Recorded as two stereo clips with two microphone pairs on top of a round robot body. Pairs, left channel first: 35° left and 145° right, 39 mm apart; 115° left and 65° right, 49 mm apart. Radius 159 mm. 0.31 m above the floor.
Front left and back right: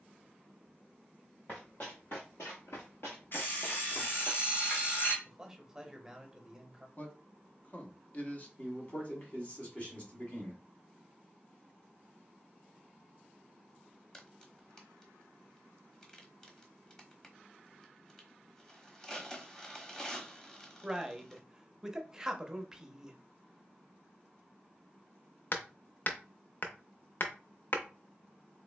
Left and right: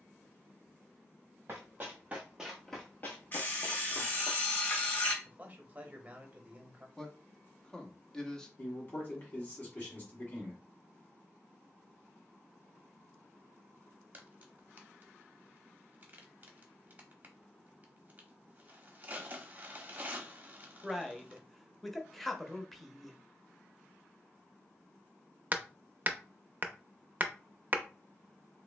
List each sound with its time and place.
1.5 s running footsteps: 20° right, 0.9 m; by 4.3 s 105° left, 0.9 m
3.3 s an alarm clock: 60° left, 1.5 m
5.2 s a man speaking: 95° right, 1.1 m
7.0 s a man speaking: 50° left, 1.1 m
8.6 s a man speaking: 75° left, 1.9 m
14.1 s a crack: 40° right, 1.2 m
20.8 s a man speaking: 165° right, 0.9 m
25.5 s hammering: 10° right, 0.5 m